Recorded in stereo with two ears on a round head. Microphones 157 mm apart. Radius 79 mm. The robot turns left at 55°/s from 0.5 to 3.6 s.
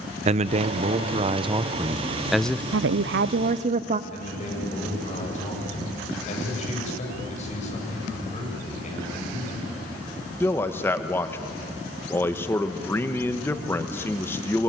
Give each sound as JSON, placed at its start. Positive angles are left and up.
{"t": 0.2, "sound": "a man speaking", "azimuth_deg": -80, "distance_m": 0.5}
{"t": 2.7, "sound": "a woman speaking", "azimuth_deg": -90, "distance_m": 0.6}
{"t": 4.1, "sound": "a man speaking", "side_deg": 45, "distance_m": 7.5}
{"t": 10.4, "sound": "a man speaking", "side_deg": 10, "distance_m": 1.2}